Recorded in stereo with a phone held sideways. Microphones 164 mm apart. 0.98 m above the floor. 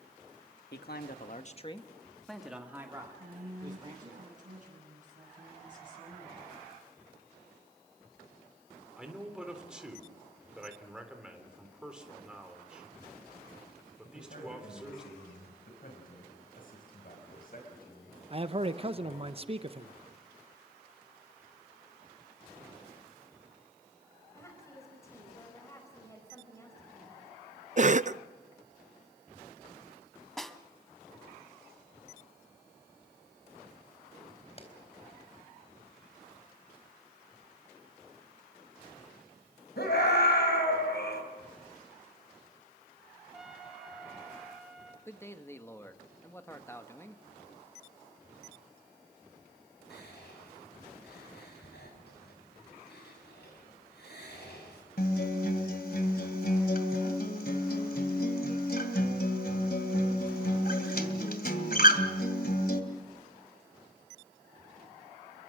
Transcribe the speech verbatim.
He climbed up a large tree, planted on a high rock. Whose branches? I know but of two that I can recommend from personal knowledge. But these two officers... I have heard a cousin of mine speak of him. Perhaps he was fatigued, or perhaps he had something else to do. Good day to thee, Lord, and what art thou doing?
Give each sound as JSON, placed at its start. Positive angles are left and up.
{"t": 0.7, "sound": "a man speaking", "side_deg": 75, "distance_m": 1.6}
{"t": 3.2, "sound": "a woman speaking", "side_deg": -50, "distance_m": 7.0}
{"t": 9.0, "sound": "a man speaking", "side_deg": -5, "distance_m": 3.5}
{"t": 14.0, "sound": "a man speaking", "side_deg": 60, "distance_m": 5.0}
{"t": 18.3, "sound": "a man speaking", "side_deg": -35, "distance_m": 1.0}
{"t": 24.3, "sound": "a woman speaking", "side_deg": 20, "distance_m": 5.0}
{"t": 27.8, "sound": "a cough", "side_deg": -50, "distance_m": 0.5}
{"t": 30.4, "sound": "a snare drum", "side_deg": 0, "distance_m": 1.1}
{"t": 34.6, "sound": "a clap", "side_deg": 35, "distance_m": 4.0}
{"t": 39.8, "sound": "a scream", "side_deg": 85, "distance_m": 6.5}
{"t": 43.3, "sound": "a trumpet", "side_deg": -5, "distance_m": 2.5}
{"t": 45.0, "sound": "a man speaking", "side_deg": 15, "distance_m": 1.4}
{"t": 49.9, "sound": "whispering", "side_deg": 85, "distance_m": 8.5}
{"t": 55.0, "sound": "a guitar", "side_deg": 65, "distance_m": 2.0}